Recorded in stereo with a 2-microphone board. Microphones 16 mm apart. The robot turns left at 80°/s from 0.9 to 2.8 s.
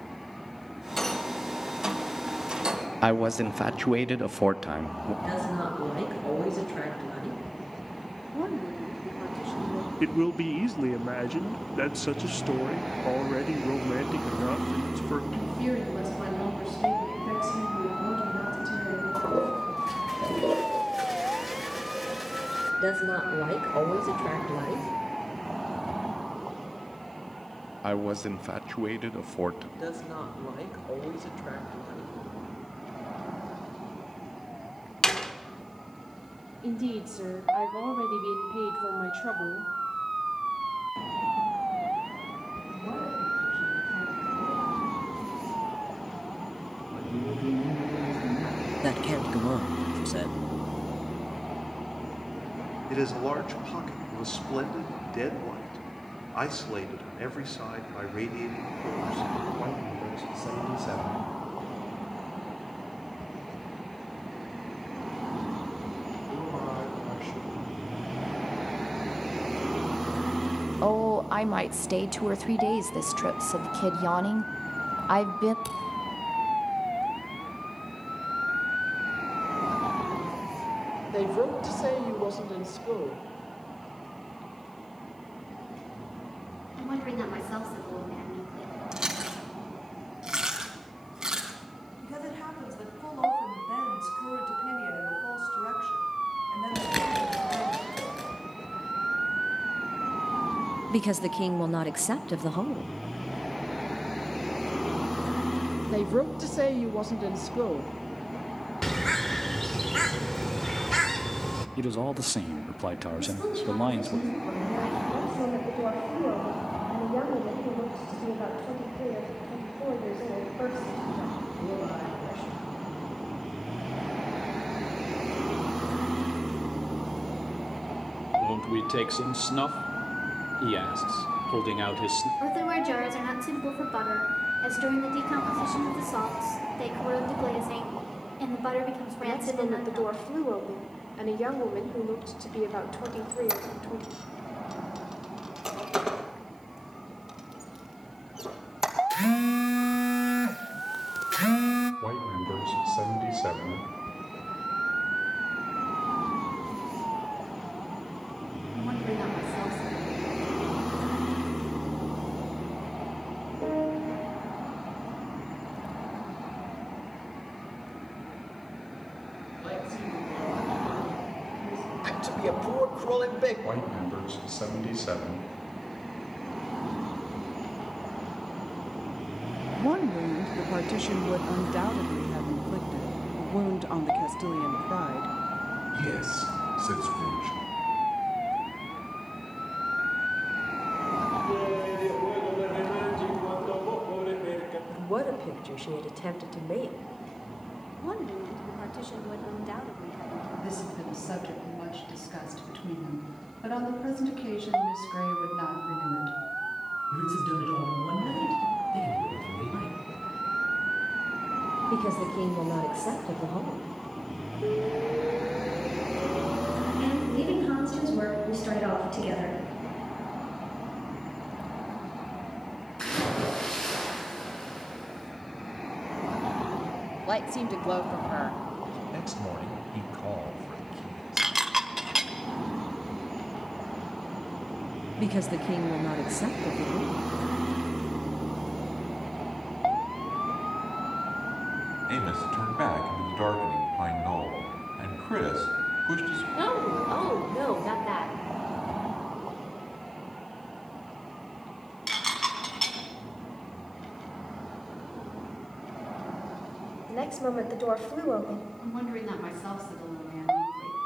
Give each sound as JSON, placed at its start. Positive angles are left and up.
{"t": 1.0, "sound": "a rattle", "side_deg": 25, "distance_m": 2.0}
{"t": 3.0, "sound": "a man speaking", "side_deg": -25, "distance_m": 0.5}
{"t": 5.2, "sound": "a woman speaking", "side_deg": 40, "distance_m": 9.0}
{"t": 8.3, "sound": "a woman speaking", "side_deg": 0, "distance_m": 1.5}
{"t": 10.0, "sound": "a man speaking", "side_deg": 5, "distance_m": 0.7}
{"t": 15.3, "sound": "a woman speaking", "side_deg": 30, "distance_m": 8.0}
{"t": 19.1, "sound": "a toilet flushing", "side_deg": 0, "distance_m": 3.0}
{"t": 22.8, "sound": "a woman speaking", "side_deg": -20, "distance_m": 2.5}
{"t": 27.8, "sound": "a man speaking", "side_deg": -30, "distance_m": 0.6}
{"t": 29.8, "sound": "a woman speaking", "side_deg": 0, "distance_m": 3.0}
{"t": 35.0, "sound": "a door slam", "side_deg": 45, "distance_m": 1.3}
{"t": 36.6, "sound": "a woman speaking", "side_deg": -35, "distance_m": 1.3}
{"t": 42.7, "sound": "a woman speaking", "side_deg": 35, "distance_m": 5.5}
{"t": 46.9, "sound": "a man speaking", "side_deg": 60, "distance_m": 7.0}
{"t": 48.8, "sound": "a man speaking", "side_deg": 25, "distance_m": 0.7}
{"t": 52.9, "sound": "a man speaking", "side_deg": 50, "distance_m": 1.8}
{"t": 59.6, "sound": "a man speaking", "side_deg": -10, "distance_m": 2.5}
{"t": 66.3, "sound": "a man speaking", "side_deg": 0, "distance_m": 4.5}
{"t": 70.8, "sound": "a woman speaking", "side_deg": -5, "distance_m": 0.5}
{"t": 75.7, "sound": "a camera shutter", "side_deg": 20, "distance_m": 2.5}
{"t": 81.1, "sound": "a woman speaking", "side_deg": 5, "distance_m": 1.9}
{"t": 86.8, "sound": "a woman speaking", "side_deg": 40, "distance_m": 7.0}
{"t": 88.9, "sound": "chewing", "side_deg": -45, "distance_m": 3.5}
{"t": 92.0, "sound": "a woman speaking", "side_deg": 20, "distance_m": 6.0}
{"t": 96.8, "sound": "a bird", "side_deg": 15, "distance_m": 6.0}
{"t": 100.9, "sound": "a woman speaking", "side_deg": 5, "distance_m": 0.6}
{"t": 105.9, "sound": "a woman speaking", "side_deg": -10, "distance_m": 0.6}
{"t": 108.8, "sound": "a bird", "side_deg": 20, "distance_m": 1.1}
{"t": 111.8, "sound": "a man speaking", "side_deg": 0, "distance_m": 0.7}
{"t": 113.2, "sound": "a woman speaking", "side_deg": 70, "distance_m": 7.5}
{"t": 115.0, "sound": "a woman speaking", "side_deg": 70, "distance_m": 3.5}
{"t": 121.6, "sound": "a man speaking", "side_deg": 30, "distance_m": 8.5}
{"t": 128.4, "sound": "a man speaking", "side_deg": 60, "distance_m": 1.2}
{"t": 132.4, "sound": "a woman speaking", "side_deg": -5, "distance_m": 2.0}
{"t": 139.2, "sound": "a woman speaking", "side_deg": 60, "distance_m": 2.0}
{"t": 143.1, "sound": "a squeak", "side_deg": -35, "distance_m": 2.5}
{"t": 149.1, "sound": "a phone buzzing", "side_deg": 0, "distance_m": 1.0}
{"t": 152.0, "sound": "a man speaking", "side_deg": -70, "distance_m": 2.0}
{"t": 158.7, "sound": "a woman speaking", "side_deg": 20, "distance_m": 7.5}
{"t": 163.6, "sound": "a piano", "side_deg": -75, "distance_m": 3.0}
{"t": 169.6, "sound": "a woman speaking", "side_deg": 75, "distance_m": 7.0}
{"t": 172.0, "sound": "a man speaking", "side_deg": -5, "distance_m": 2.5}
{"t": 173.6, "sound": "a man speaking", "side_deg": 70, "distance_m": 3.5}
{"t": 179.8, "sound": "a woman speaking", "side_deg": -35, "distance_m": 0.6}
{"t": 185.9, "sound": "a man speaking", "side_deg": -60, "distance_m": 2.5}
{"t": 191.5, "sound": "laughter", "side_deg": 65, "distance_m": 2.0}
{"t": 194.9, "sound": "a woman speaking", "side_deg": 20, "distance_m": 1.9}
{"t": 198.0, "sound": "a woman speaking", "side_deg": 40, "distance_m": 1.9}
{"t": 200.6, "sound": "a woman speaking", "side_deg": 60, "distance_m": 5.5}
{"t": 207.1, "sound": "a man speaking", "side_deg": 80, "distance_m": 7.0}
{"t": 211.9, "sound": "a woman speaking", "side_deg": 60, "distance_m": 2.0}
{"t": 214.6, "sound": "an explosion", "side_deg": -45, "distance_m": 2.0}
{"t": 217.0, "sound": "a woman speaking", "side_deg": 55, "distance_m": 8.5}
{"t": 223.0, "sound": "a splash", "side_deg": 75, "distance_m": 8.0}
{"t": 227.3, "sound": "a woman speaking", "side_deg": 50, "distance_m": 0.8}
{"t": 229.1, "sound": "a man speaking", "side_deg": -20, "distance_m": 3.0}
{"t": 231.4, "sound": "dishes clattering", "side_deg": -20, "distance_m": 1.4}
{"t": 235.2, "sound": "a woman speaking", "side_deg": 0, "distance_m": 0.8}
{"t": 242.1, "sound": "a man speaking", "side_deg": -25, "distance_m": 4.0}
{"t": 246.6, "sound": "a woman speaking", "side_deg": 50, "distance_m": 2.5}
{"t": 252.1, "sound": "dishes clattering", "side_deg": 30, "distance_m": 3.5}
{"t": 257.1, "sound": "a woman speaking", "side_deg": 60, "distance_m": 2.5}
{"t": 258.8, "sound": "a woman speaking", "side_deg": 80, "distance_m": 6.5}